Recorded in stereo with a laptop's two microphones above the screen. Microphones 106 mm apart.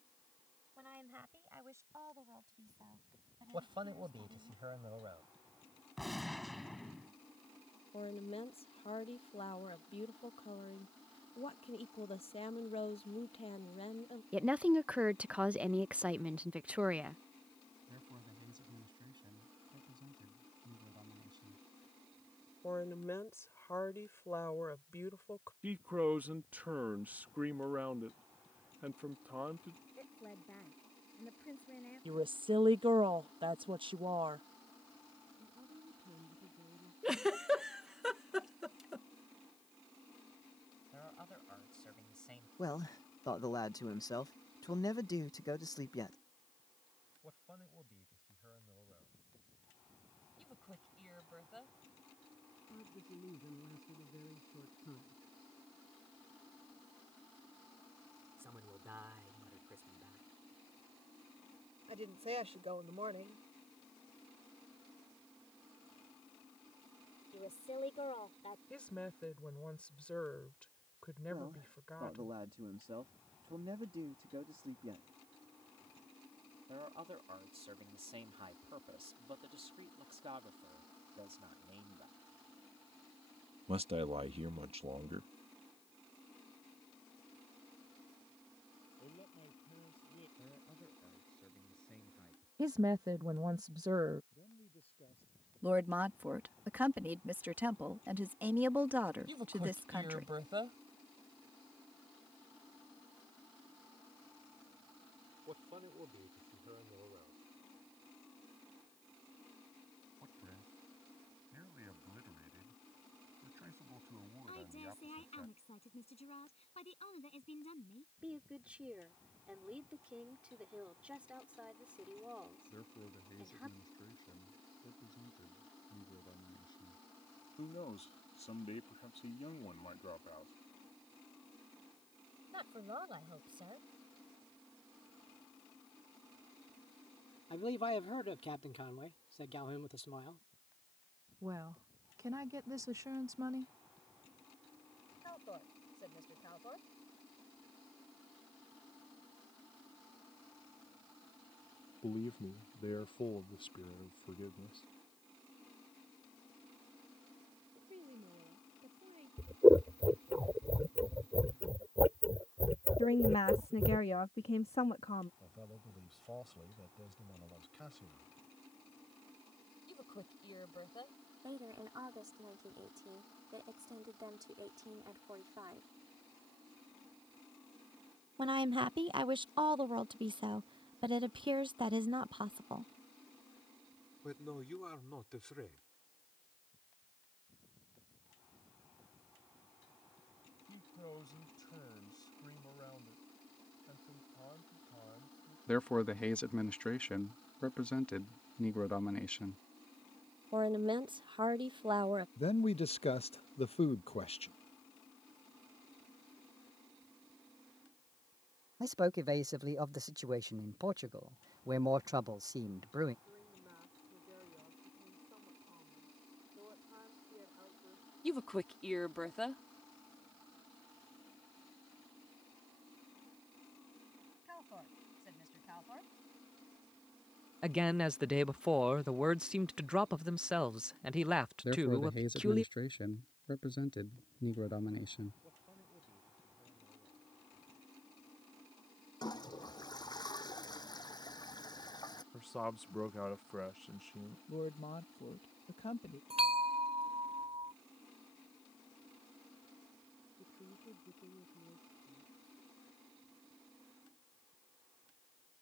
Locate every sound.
0.8 s a woman speaking: 15° right (ahead or behind); by 4.5 s 50° right (ahead or behind)
3.5 s a man speaking: 50° right (ahead or behind)
6.0 s a gunshot: centre (ahead or behind)
7.9 s a woman speaking: 65° left (ahead or behind)
14.3 s a woman speaking: 10° right (ahead or behind)
17.9 s a man speaking: 45° right (ahead or behind)
22.6 s a woman speaking: 25° left (ahead or behind)
25.6 s a man speaking: 15° right (ahead or behind)
30.0 s a woman speaking: 15° left (ahead or behind)
32.0 s a woman speaking: 55° right (ahead or behind)
35.4 s a woman speaking: 45° right (ahead or behind)
37.0 s a giggle: 5° right (ahead or behind)
40.9 s a man speaking: 5° left (ahead or behind)
42.6 s a man speaking: 35° left (ahead or behind)
47.2 s a man speaking: centre (ahead or behind)
50.4 s a woman speaking: centre (ahead or behind)
52.7 s a man speaking: 35° left (ahead or behind)
58.4 s a man speaking: 20° right (ahead or behind)
61.9 s a woman speaking: 80° right
67.3 s a woman speaking: 85° left
68.7 s a woman speaking: 10° left (ahead or behind)
71.3 s a man speaking: 55° right (ahead or behind)
76.7 s a man speaking: 65° right (ahead or behind)
83.7 s a man speaking: 70° right (ahead or behind)
89.0 s a man speaking: 65° left (ahead or behind)
90.4 s a man speaking: 5° left (ahead or behind)
92.6 s a woman speaking: 35° right (ahead or behind)
94.3 s a man speaking: 70° left (ahead or behind)
95.6 s a woman speaking: 20° right (ahead or behind)
99.3 s a woman speaking: 45° right (ahead or behind)
105.5 s a man speaking: 65° right (ahead or behind)
110.2 s a man speaking: 25° right (ahead or behind)
114.5 s a woman speaking: 75° left (ahead or behind)
118.2 s a woman speaking: 10° right (ahead or behind)
122.7 s a man speaking: 40° left (ahead or behind)
127.6 s a man speaking: 75° left (ahead or behind)
132.5 s a woman speaking: 50° right (ahead or behind)
137.5 s a man speaking: 70° left (ahead or behind)
141.4 s a woman speaking: 30° right (ahead or behind)
145.2 s a woman speaking: 45° left (ahead or behind)
152.0 s a man speaking: 50° left (ahead or behind)
157.8 s a woman speaking: 85° right
159.4 s scissors: 25° right (ahead or behind)
163.0 s a woman speaking: 70° left (ahead or behind)
165.4 s a man speaking: centre (ahead or behind)
169.9 s a woman speaking: 50° left (ahead or behind)
171.4 s a woman speaking: 40° right (ahead or behind)
178.4 s a woman speaking: 50° right (ahead or behind)
184.2 s a man speaking: 5° left (ahead or behind)
190.7 s a man speaking: 40° left (ahead or behind)
195.7 s a man speaking: 10° left (ahead or behind)
200.5 s a woman speaking: 50° right (ahead or behind)
202.4 s a man speaking: 75° left (ahead or behind)
208.8 s a man speaking: 35° right (ahead or behind)
213.2 s a woman speaking: 30° right (ahead or behind)
218.2 s a woman speaking: 5° left (ahead or behind)
224.4 s a woman speaking: 5° right (ahead or behind)
227.6 s a man speaking: 10° right (ahead or behind)
231.6 s a man speaking: 50° left (ahead or behind)
235.4 s a man speaking: 5° right (ahead or behind)
239.2 s a toilet flushing: 40° left (ahead or behind)
242.3 s a man speaking: centre (ahead or behind)
244.5 s a woman speaking: 75° left (ahead or behind)
246.3 s a bell: 65° right (ahead or behind)
250.4 s a woman speaking: 25° left (ahead or behind)